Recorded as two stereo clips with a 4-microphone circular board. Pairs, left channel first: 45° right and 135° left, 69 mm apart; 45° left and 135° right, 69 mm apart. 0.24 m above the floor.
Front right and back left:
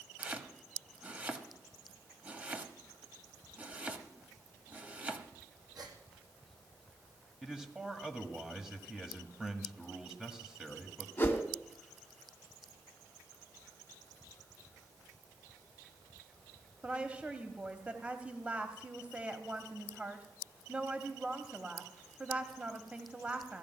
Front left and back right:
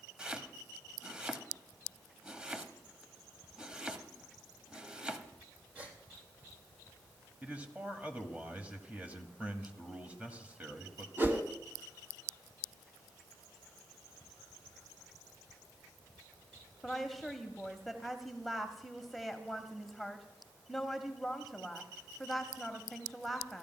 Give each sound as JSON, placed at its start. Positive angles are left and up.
{"t": 0.2, "sound": "chopping", "azimuth_deg": 165, "distance_m": 1.2}
{"t": 5.8, "sound": "a gasp", "azimuth_deg": 155, "distance_m": 3.0}
{"t": 7.4, "sound": "a man speaking", "azimuth_deg": -160, "distance_m": 1.6}
{"t": 11.2, "sound": "a whoosh", "azimuth_deg": -95, "distance_m": 1.7}
{"t": 16.8, "sound": "a woman speaking", "azimuth_deg": 130, "distance_m": 1.1}